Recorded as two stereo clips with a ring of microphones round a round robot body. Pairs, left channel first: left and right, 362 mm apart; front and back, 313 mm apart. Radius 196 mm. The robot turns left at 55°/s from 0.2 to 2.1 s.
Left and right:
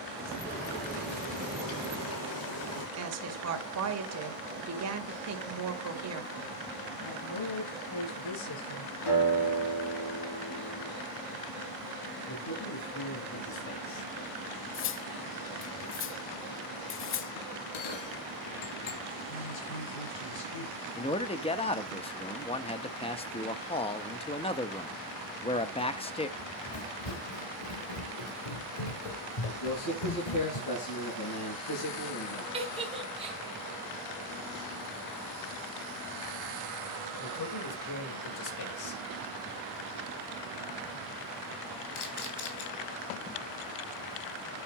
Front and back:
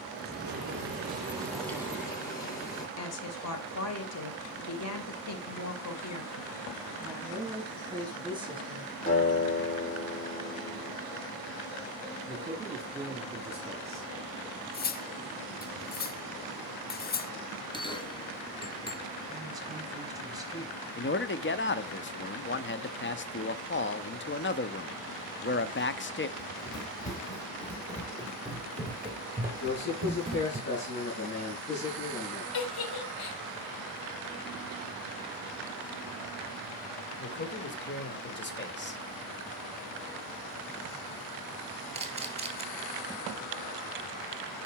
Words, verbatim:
As his heart quieted, he began to think more coherently. My Lord has visited. The problem is going to the States. In order to get out of this room, one had to pass through a hall into another room, where a back stair... Joseph was a fair specimen of a man physically and mentally. The cookie was peering into space.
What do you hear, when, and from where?
0.4 s boiling: 150° left, 6.5 m; by 2.9 s 60° left, 6.5 m
3.0 s a woman speaking: 45° right, 2.5 m
7.0 s a woman speaking: 105° left, 6 m
9.1 s a guitar: 70° left, 8 m
12.3 s a man speaking: 115° left, 2 m
14.7 s cutlery clinking: 50° left, 0.5 m
17.7 s a bell: 75° left, 2.5 m
19.3 s a man speaking: 100° left, 4 m
21.0 s a man speaking: 25° left, 1.0 m
26.4 s running footsteps: 75° left, 4 m; by 30.6 s 110° left, 3 m
29.6 s a man speaking: 55° left, 5.5 m
32.5 s a giggle: 15° right, 2 m
37.2 s a man speaking: 55° left, 2.5 m
42.0 s a camera shutter: 110° left, 3.5 m